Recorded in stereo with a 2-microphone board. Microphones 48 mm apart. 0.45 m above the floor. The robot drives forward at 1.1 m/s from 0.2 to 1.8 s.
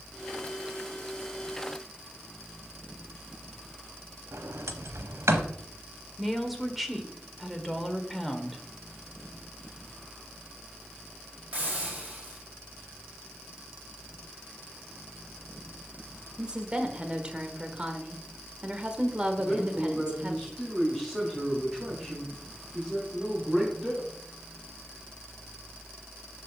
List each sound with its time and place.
4.3 s a sliding door: 80° right, 1.0 m
6.2 s a woman speaking: centre (ahead or behind), 1.3 m
11.5 s a hiss: 30° right (ahead or behind), 4.5 m
16.4 s a woman speaking: 20° right (ahead or behind), 1.0 m
19.4 s a man speaking: 10° right (ahead or behind), 4 m